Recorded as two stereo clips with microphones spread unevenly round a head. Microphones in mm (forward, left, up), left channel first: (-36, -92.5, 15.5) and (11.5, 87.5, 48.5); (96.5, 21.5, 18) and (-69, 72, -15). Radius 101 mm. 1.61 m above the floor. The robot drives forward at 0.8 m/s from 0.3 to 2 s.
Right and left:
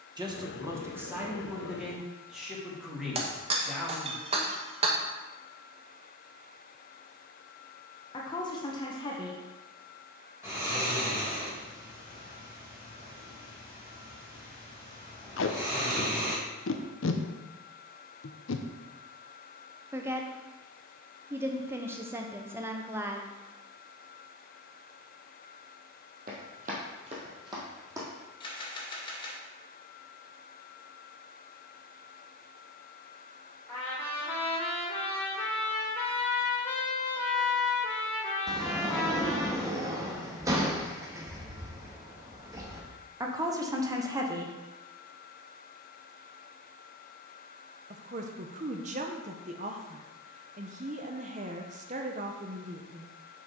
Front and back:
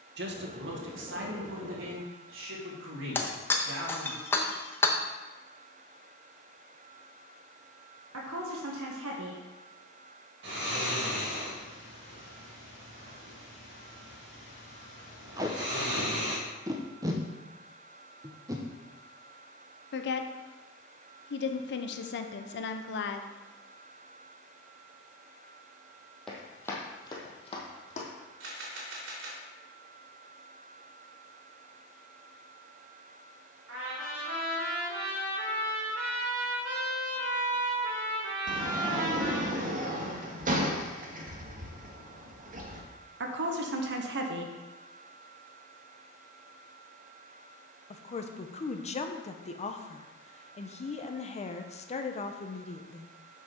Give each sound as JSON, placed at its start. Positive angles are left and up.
{"t": 0.2, "sound": "a man speaking", "azimuth_deg": 140, "distance_m": 1.2}
{"t": 3.1, "sound": "breaking glass", "azimuth_deg": 45, "distance_m": 0.9}
{"t": 8.1, "sound": "a woman speaking", "azimuth_deg": -175, "distance_m": 1.3}
{"t": 10.4, "sound": "snoring", "azimuth_deg": 150, "distance_m": 4.0}
{"t": 15.4, "sound": "tape being pulled", "azimuth_deg": -120, "distance_m": 0.7}
{"t": 19.9, "sound": "a woman speaking", "azimuth_deg": 0, "distance_m": 0.8}
{"t": 26.3, "sound": "running footsteps", "azimuth_deg": 60, "distance_m": 2.5}
{"t": 28.4, "sound": "a camera shutter", "azimuth_deg": -175, "distance_m": 2.0}
{"t": 33.7, "sound": "a trumpet", "azimuth_deg": 175, "distance_m": 3.0}
{"t": 38.5, "sound": "a sliding door", "azimuth_deg": 130, "distance_m": 1.1}
{"t": 43.2, "sound": "a woman speaking", "azimuth_deg": 150, "distance_m": 1.2}
{"t": 47.9, "sound": "a woman speaking", "azimuth_deg": 25, "distance_m": 0.8}